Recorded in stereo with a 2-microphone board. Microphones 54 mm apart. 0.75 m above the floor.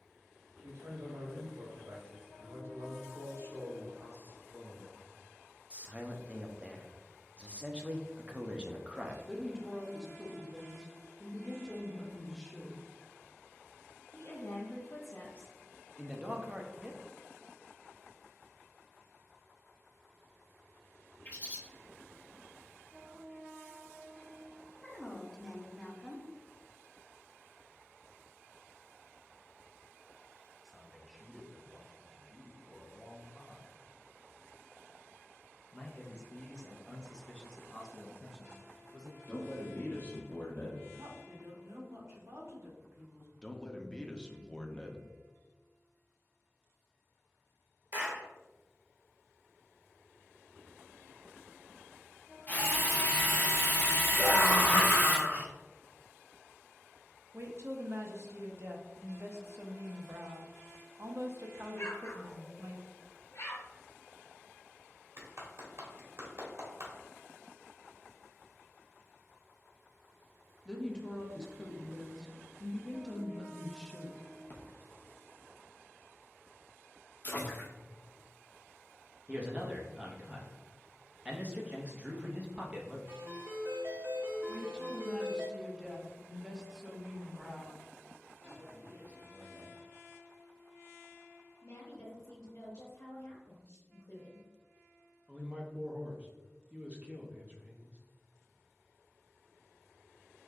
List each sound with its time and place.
0.6 s a man speaking: 65° right (ahead or behind), 1.7 m
5.7 s a man speaking: 20° right (ahead or behind), 0.6 m
9.2 s a woman speaking: 5° left (ahead or behind), 0.7 m
14.1 s a woman speaking: 45° left (ahead or behind), 0.6 m
16.0 s a man speaking: 25° right (ahead or behind), 0.5 m
21.2 s a bird: 30° left (ahead or behind), 0.7 m
24.8 s a woman speaking: 5° left (ahead or behind), 0.6 m
30.6 s a man speaking: centre (ahead or behind), 1.4 m
35.7 s a man speaking: 15° left (ahead or behind), 0.7 m
39.3 s a man speaking: 35° left (ahead or behind), 1.1 m
40.9 s a woman speaking: 60° right (ahead or behind), 1.2 m
43.4 s a man speaking: 15° left (ahead or behind), 0.6 m
47.9 s a clap: 40° right (ahead or behind), 1.4 m
52.5 s a drill: 35° left (ahead or behind), 1.2 m
54.2 s a scream: 55° right (ahead or behind), 1.7 m
57.3 s a woman speaking: 55° right (ahead or behind), 0.6 m
61.8 s an explosion: 55° left (ahead or behind), 1.0 m
65.2 s a clap: 60° right (ahead or behind), 1.2 m
70.7 s a woman speaking: 10° left (ahead or behind), 0.7 m
74.5 s a splash: 30° left (ahead or behind), 0.9 m
79.3 s a man speaking: 25° right (ahead or behind), 0.9 m
83.1 s a ringtone: 50° right (ahead or behind), 1.3 m
84.5 s a woman speaking: 15° right (ahead or behind), 1.1 m
88.4 s a man speaking: 30° right (ahead or behind), 0.9 m
91.6 s a woman speaking: 55° left (ahead or behind), 1.3 m
95.3 s a man speaking: 25° right (ahead or behind), 0.8 m